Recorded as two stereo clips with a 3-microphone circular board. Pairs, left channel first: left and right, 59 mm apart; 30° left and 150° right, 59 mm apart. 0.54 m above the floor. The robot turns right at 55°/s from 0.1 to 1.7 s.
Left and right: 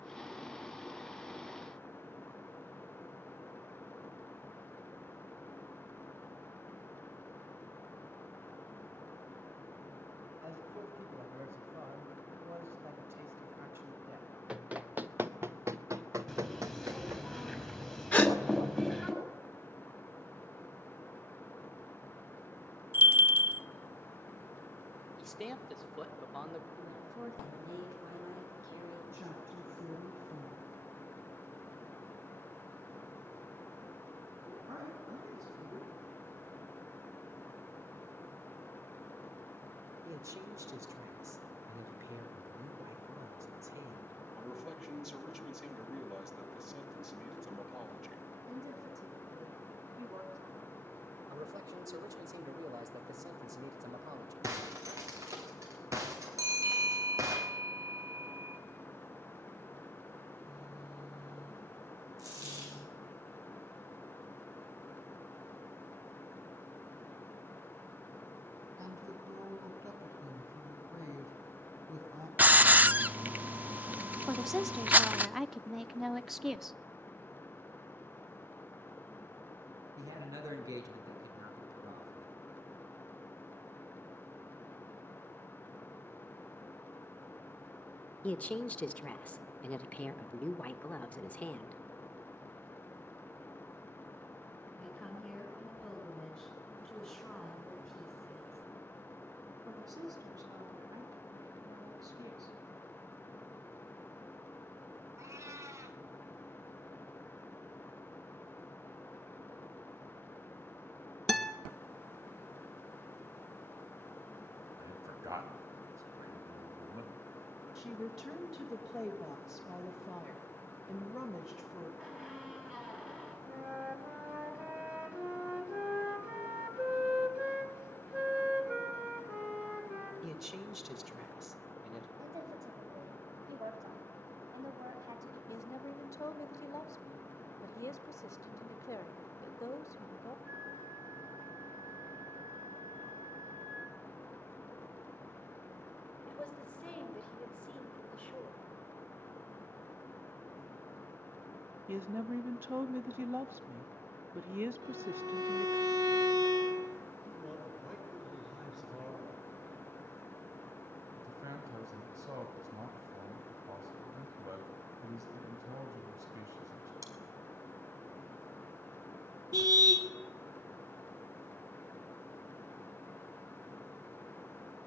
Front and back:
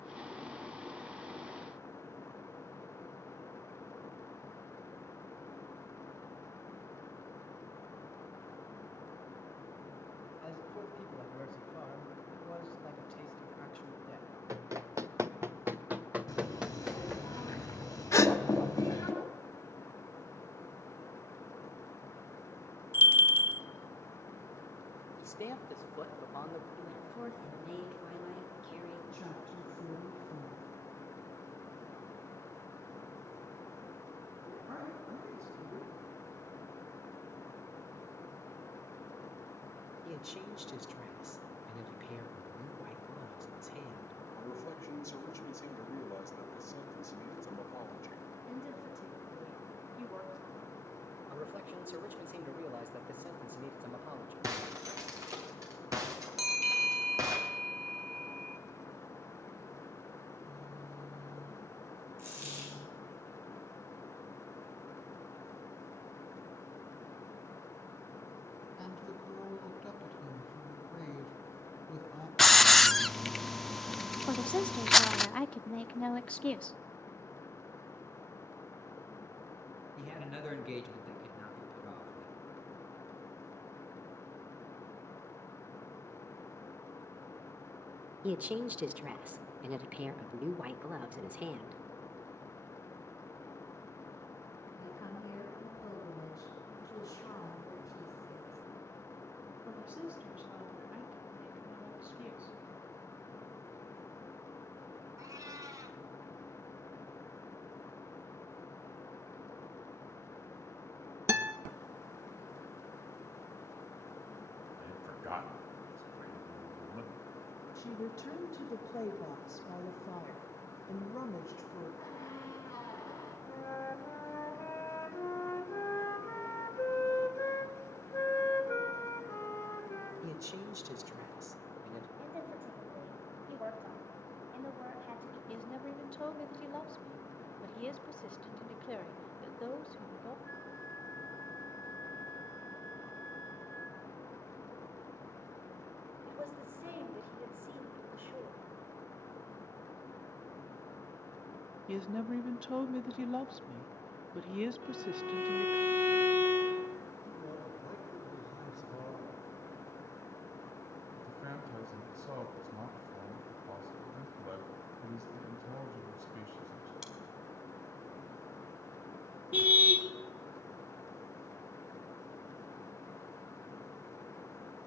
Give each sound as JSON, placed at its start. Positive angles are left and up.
{"t": 10.4, "sound": "a man speaking", "azimuth_deg": -45, "distance_m": 3.5}
{"t": 14.5, "sound": "running footsteps", "azimuth_deg": -160, "distance_m": 0.9}
{"t": 16.3, "sound": "knocking", "azimuth_deg": 0, "distance_m": 6.5}
{"t": 18.1, "sound": "a gasp", "azimuth_deg": 30, "distance_m": 1.6}
{"t": 22.9, "sound": "a bell", "azimuth_deg": -125, "distance_m": 0.8}
{"t": 25.2, "sound": "a man speaking", "azimuth_deg": 10, "distance_m": 1.7}
{"t": 26.8, "sound": "a woman speaking", "azimuth_deg": -75, "distance_m": 6.5}
{"t": 29.1, "sound": "a woman speaking", "azimuth_deg": -40, "distance_m": 5.0}
{"t": 34.5, "sound": "a man speaking", "azimuth_deg": -110, "distance_m": 5.0}
{"t": 40.0, "sound": "a woman speaking", "azimuth_deg": -70, "distance_m": 2.5}
{"t": 44.4, "sound": "a man speaking", "azimuth_deg": -5, "distance_m": 3.0}
{"t": 48.5, "sound": "a woman speaking", "azimuth_deg": -65, "distance_m": 4.5}
{"t": 51.3, "sound": "a man speaking", "azimuth_deg": -90, "distance_m": 2.5}
{"t": 54.4, "sound": "breaking glass", "azimuth_deg": -125, "distance_m": 5.0}
{"t": 56.4, "sound": "a bell", "azimuth_deg": -65, "distance_m": 6.0}
{"t": 60.5, "sound": "a phone buzzing", "azimuth_deg": -170, "distance_m": 2.5}
{"t": 62.2, "sound": "a dropped coin", "azimuth_deg": -100, "distance_m": 8.5}
{"t": 68.8, "sound": "a woman speaking", "azimuth_deg": -55, "distance_m": 4.5}
{"t": 72.4, "sound": "a hiss", "azimuth_deg": -55, "distance_m": 0.5}
{"t": 74.3, "sound": "a woman speaking", "azimuth_deg": -10, "distance_m": 0.8}
{"t": 80.0, "sound": "a man speaking", "azimuth_deg": -65, "distance_m": 5.0}
{"t": 88.2, "sound": "a woman speaking", "azimuth_deg": 150, "distance_m": 1.2}
{"t": 94.8, "sound": "a woman speaking", "azimuth_deg": 5, "distance_m": 4.5}
{"t": 99.7, "sound": "a woman speaking", "azimuth_deg": -80, "distance_m": 6.5}
{"t": 105.2, "sound": "a cat meowing", "azimuth_deg": -125, "distance_m": 1.7}
{"t": 111.3, "sound": "a guitar", "azimuth_deg": 170, "distance_m": 1.6}
{"t": 114.8, "sound": "a man speaking", "azimuth_deg": -115, "distance_m": 3.0}
{"t": 117.8, "sound": "a woman speaking", "azimuth_deg": -5, "distance_m": 2.0}
{"t": 122.0, "sound": "a squeak", "azimuth_deg": -10, "distance_m": 5.0}
{"t": 123.5, "sound": "a flute", "azimuth_deg": -20, "distance_m": 3.0}
{"t": 130.2, "sound": "a woman speaking", "azimuth_deg": -175, "distance_m": 2.5}
{"t": 132.2, "sound": "a woman speaking", "azimuth_deg": -95, "distance_m": 4.0}
{"t": 135.5, "sound": "a woman speaking", "azimuth_deg": 95, "distance_m": 1.5}
{"t": 140.4, "sound": "a flute", "azimuth_deg": -35, "distance_m": 4.0}
{"t": 146.3, "sound": "a woman speaking", "azimuth_deg": 160, "distance_m": 2.5}
{"t": 151.9, "sound": "a woman speaking", "azimuth_deg": -90, "distance_m": 0.9}
{"t": 154.8, "sound": "a violin", "azimuth_deg": -95, "distance_m": 2.5}
{"t": 157.2, "sound": "a man speaking", "azimuth_deg": -5, "distance_m": 7.5}
{"t": 161.2, "sound": "a man speaking", "azimuth_deg": -120, "distance_m": 3.0}
{"t": 167.0, "sound": "chewing", "azimuth_deg": -70, "distance_m": 3.5}
{"t": 169.5, "sound": "a car horn", "azimuth_deg": -85, "distance_m": 2.0}